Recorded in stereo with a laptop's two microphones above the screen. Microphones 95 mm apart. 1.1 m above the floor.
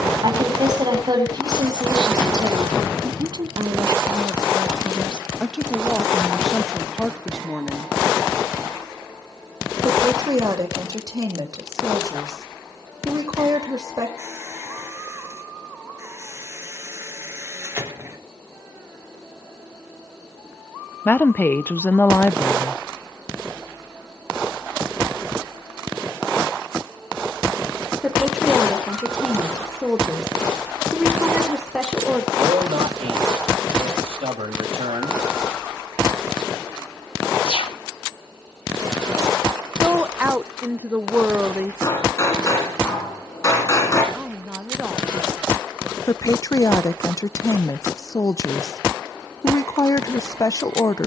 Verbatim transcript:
I confess that I felt a few sensations today. Did you and Alex have accidents? I took a walk in Central Park this morning. The patriotic entertainment of soldiers who required respect. Madam Page was in the library. The patriotic entertainment of soldiers who required her special order. Will not eat. Stubborn return. Go out into the world and... I am not at all. The patriotic entertainment of soldiers who required her special order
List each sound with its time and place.
0.2 s a woman speaking: 45° right (ahead or behind), 6.5 m
3.0 s a woman speaking: 50° right (ahead or behind), 1.5 m
5.4 s a woman speaking: centre (ahead or behind), 1.3 m
9.8 s a woman speaking: 40° right (ahead or behind), 5 m
14.2 s a squeak: 25° right (ahead or behind), 4 m
21.1 s a woman speaking: 20° left (ahead or behind), 0.6 m
28.0 s a woman speaking: centre (ahead or behind), 3.5 m
32.4 s a man speaking: 85° right, 6.5 m
37.4 s a gunshot: 85° left, 3 m
39.8 s a woman speaking: 15° right (ahead or behind), 0.5 m
41.8 s hammering: 30° left (ahead or behind), 9.5 m
44.1 s a woman speaking: 15° right (ahead or behind), 1.1 m
46.1 s a woman speaking: 40° left (ahead or behind), 0.6 m